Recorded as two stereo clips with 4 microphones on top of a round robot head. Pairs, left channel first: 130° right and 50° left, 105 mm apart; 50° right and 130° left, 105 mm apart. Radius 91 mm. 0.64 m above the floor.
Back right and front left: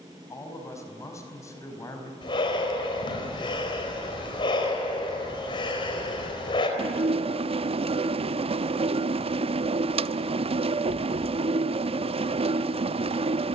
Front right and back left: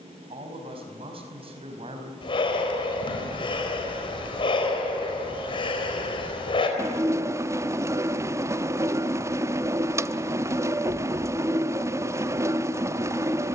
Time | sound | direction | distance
0.3 | a man speaking | 165° left | 4.5 m
2.2 | breathing | 85° right | 4 m
6.8 | dishes clattering | 70° left | 0.6 m